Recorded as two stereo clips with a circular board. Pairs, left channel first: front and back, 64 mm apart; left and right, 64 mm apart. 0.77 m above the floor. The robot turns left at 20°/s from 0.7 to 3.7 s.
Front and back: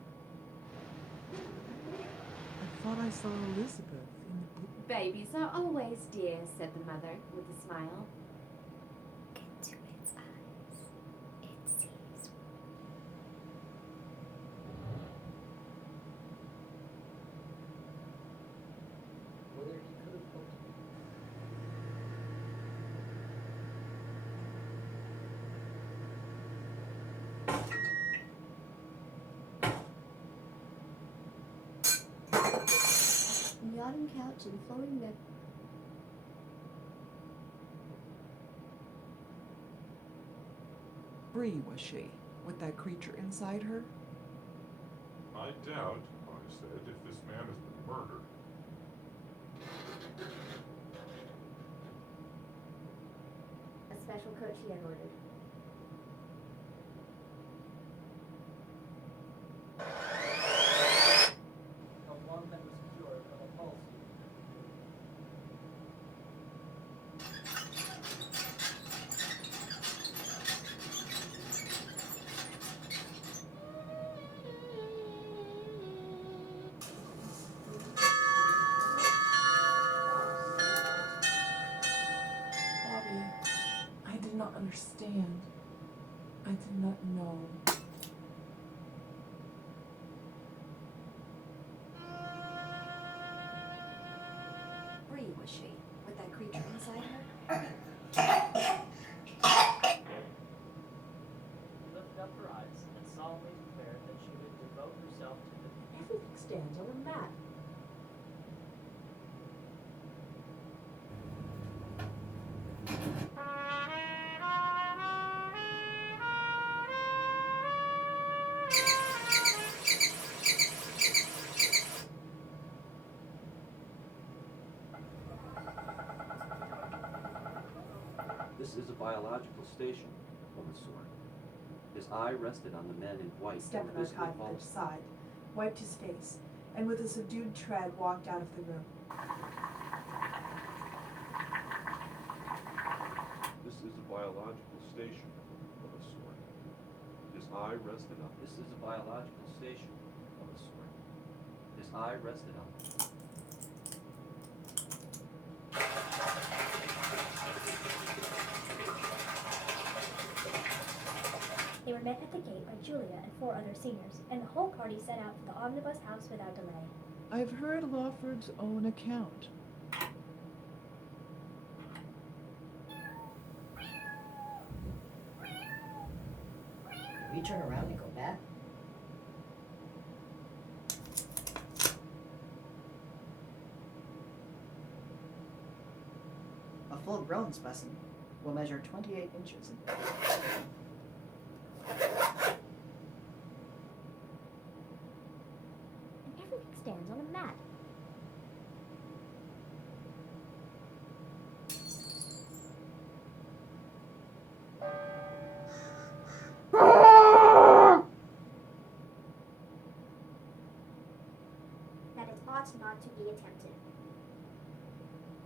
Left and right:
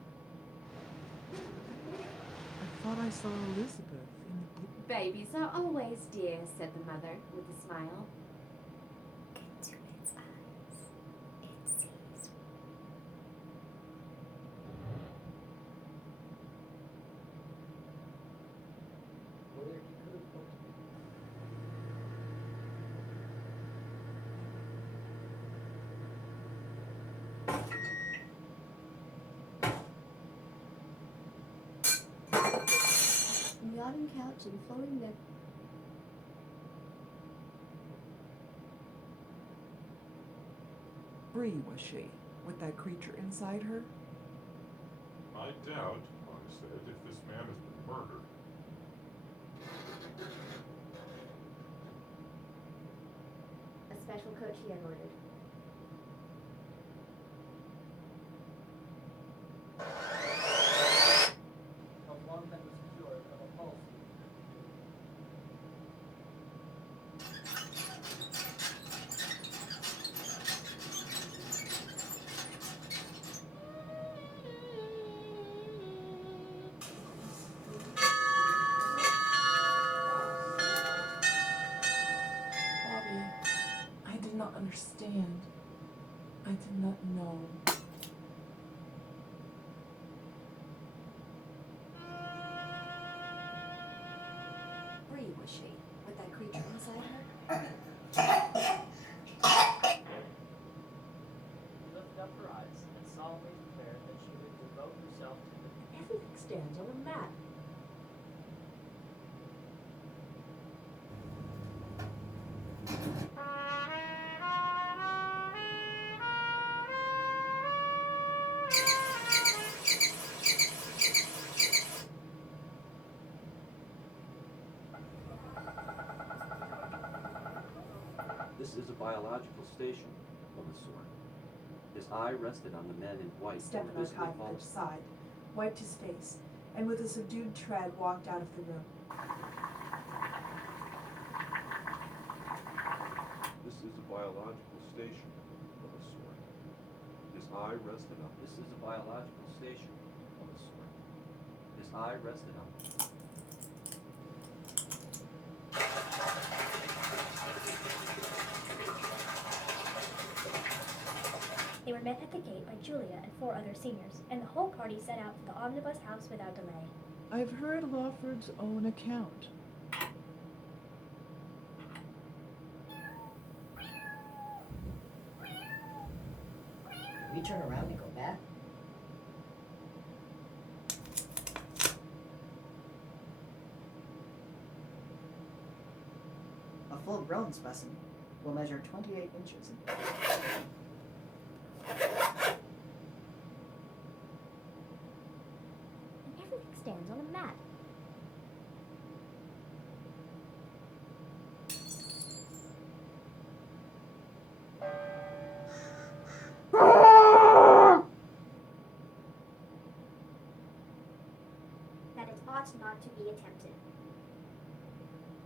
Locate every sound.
2.6 s a woman speaking: 170° right, 0.5 m; by 4.7 s 170° left, 0.5 m
4.8 s a woman speaking: 50° left, 1.3 m
9.3 s whispering: 60° left, 0.9 m
14.5 s a whoosh: 5° left, 1.0 m
19.5 s a man speaking: 115° left, 2.5 m
20.9 s a microwave: 130° left, 2 m
27.5 s a door slam: 125° left, 2.0 m
31.8 s a clunk: 145° left, 1.2 m
33.6 s a woman speaking: 45° left, 1.4 m
41.3 s a woman speaking: 100° right, 0.6 m
45.3 s a man speaking: 110° left, 2.5 m
49.5 s a sliding door: 100° left, 1.4 m
53.9 s a woman speaking: 155° right, 1.2 m
59.8 s sawing: 65° left, 1.5 m
62.1 s a man speaking: 160° left, 2 m
67.2 s a squeak: 70° left, 1.8 m
73.5 s singing: 160° left, 1.4 m
76.8 s a chime: 165° right, 1.1 m
82.8 s a woman speaking: 140° left, 1.9 m
87.7 s breaking glass: 160° right, 1.2 m
91.9 s a violin: 140° left, 0.6 m
95.1 s a woman speaking: 75° left, 2 m
96.5 s a cough: 75° left, 1.4 m
100.0 s a pop: 125° left, 1.8 m
101.8 s a man speaking: 125° left, 2 m
105.8 s a woman speaking: 30° left, 1.4 m
111.1 s a buzzer: 115° right, 1.1 m
113.4 s a trumpet: 120° left, 1.5 m
118.7 s an alarm: 100° left, 3 m
124.9 s tapping: 130° left, 1.5 m
128.6 s a man speaking: 50° left, 1.6 m
133.6 s a woman speaking: 75° left, 2 m
139.1 s boiling: 95° left, 2.5 m
143.6 s a man speaking: 70° left, 1.5 m
148.4 s a man speaking: 85° left, 1.9 m
152.8 s chewing: 35° right, 1.0 m
155.7 s a splash: 120° left, 1.2 m
161.9 s a woman speaking: 175° left, 1.5 m
167.3 s a woman speaking: 45° left, 0.6 m
169.9 s a camera shutter: 155° left, 2 m
172.9 s a cat meowing: 125° left, 2.5 m
177.2 s a man speaking: 115° left, 2.5 m
180.9 s tape being pulled: 15° right, 0.7 m
186.9 s a man speaking: 75° left, 1.3 m
189.9 s a zipper: 170° left, 1.0 m
196.3 s a woman speaking: 45° right, 0.6 m
201.7 s dishes clattering: 15° left, 1.4 m
204.8 s a bell: 175° left, 1.5 m
206.7 s a scream: 130° left, 0.6 m
212.2 s a woman speaking: 160° left, 1.8 m